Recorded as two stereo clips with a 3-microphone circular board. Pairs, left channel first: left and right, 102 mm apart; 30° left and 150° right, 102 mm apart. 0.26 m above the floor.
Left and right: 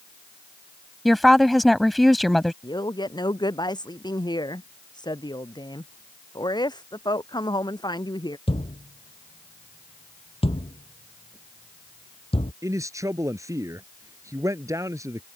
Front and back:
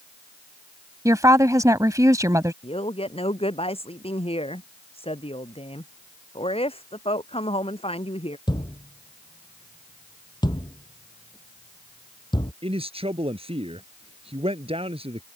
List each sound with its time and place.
1.1 s a woman speaking: straight behind
2.6 s a man speaking: 45° left
8.5 s a thud: 75° left
12.6 s a man speaking: 145° right